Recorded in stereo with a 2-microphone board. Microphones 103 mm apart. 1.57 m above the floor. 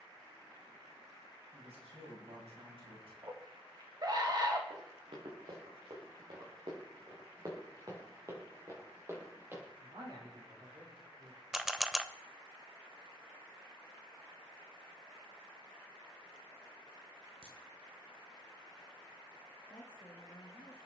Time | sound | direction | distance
1.5 | a man speaking | 70° right (ahead or behind) | 9.5 m
3.2 | a scream | 40° right (ahead or behind) | 2.5 m
4.7 | running footsteps | 70° right (ahead or behind) | 6 m
9.8 | a man speaking | 50° right (ahead or behind) | 5 m
11.5 | a camera shutter | 5° right (ahead or behind) | 0.7 m
17.4 | a crack | 55° right (ahead or behind) | 4.5 m
19.7 | a woman speaking | 40° left (ahead or behind) | 3 m